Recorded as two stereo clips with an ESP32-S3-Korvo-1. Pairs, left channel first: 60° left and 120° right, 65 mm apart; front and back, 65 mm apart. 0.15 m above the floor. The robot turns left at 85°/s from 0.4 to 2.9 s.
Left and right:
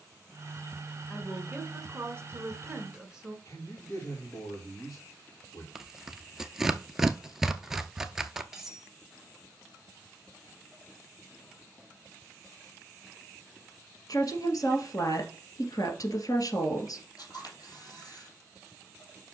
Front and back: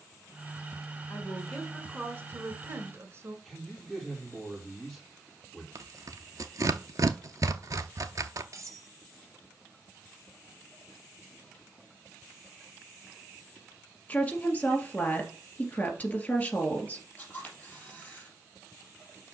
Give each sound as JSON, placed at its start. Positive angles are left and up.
{"t": 1.1, "sound": "a woman speaking", "azimuth_deg": -40, "distance_m": 1.8}
{"t": 3.5, "sound": "a man speaking", "azimuth_deg": 90, "distance_m": 5.0}
{"t": 5.8, "sound": "tearing paper", "azimuth_deg": 155, "distance_m": 0.6}
{"t": 8.5, "sound": "cutlery clinking", "azimuth_deg": 155, "distance_m": 1.8}
{"t": 14.1, "sound": "a woman speaking", "azimuth_deg": 65, "distance_m": 2.5}
{"t": 17.2, "sound": "a camera shutter", "azimuth_deg": 65, "distance_m": 3.0}